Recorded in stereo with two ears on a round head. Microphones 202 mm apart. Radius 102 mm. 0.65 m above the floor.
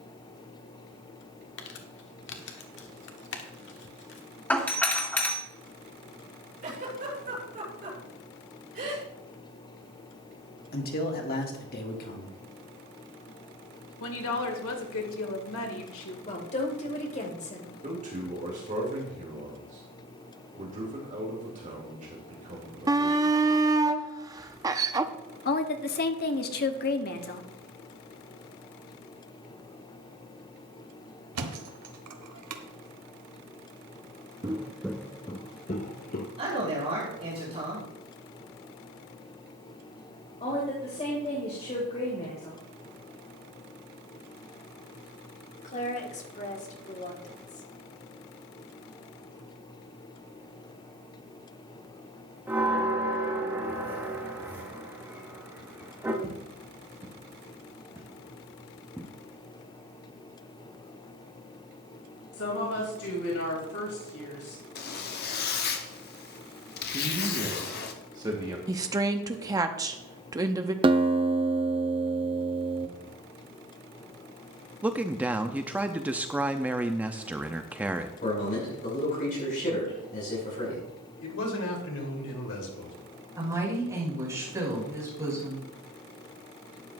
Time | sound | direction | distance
1.6 | crumpling | 60° left (ahead or behind) | 1.2 m
4.5 | a doorbell | 10° left (ahead or behind) | 1.8 m
6.6 | a giggle | 40° right (ahead or behind) | 6 m
10.7 | a man speaking | 45° left (ahead or behind) | 1.8 m
14.0 | a woman speaking | 70° left (ahead or behind) | 2 m
16.3 | a woman speaking | 35° left (ahead or behind) | 2.5 m
17.8 | a man speaking | 35° right (ahead or behind) | 2 m
22.9 | a shout | 15° right (ahead or behind) | 0.5 m
25.4 | a woman speaking | 45° left (ahead or behind) | 0.9 m
31.4 | a thud | 85° right | 1.1 m
34.4 | footsteps | 20° right (ahead or behind) | 0.6 m
36.4 | a man speaking | 30° right (ahead or behind) | 5 m
40.4 | a woman speaking | 30° left (ahead or behind) | 2 m
45.6 | a woman speaking | 35° left (ahead or behind) | 1.6 m
52.5 | a bell | 10° right (ahead or behind) | 1.9 m
56.2 | footsteps | 25° right (ahead or behind) | 3 m
62.3 | a woman speaking | 80° left | 4 m
64.8 | a zipper | 50° left (ahead or behind) | 1.1 m
66.9 | a man speaking | 20° right (ahead or behind) | 1.2 m
68.7 | a woman speaking | 15° right (ahead or behind) | 0.7 m
70.8 | a guitar | 25° right (ahead or behind) | 0.7 m
74.8 | a man speaking | 5° right (ahead or behind) | 0.5 m
78.2 | a man speaking | 40° left (ahead or behind) | 6 m
81.2 | a man speaking | 70° left (ahead or behind) | 3 m
83.4 | a woman speaking | 15° right (ahead or behind) | 5.5 m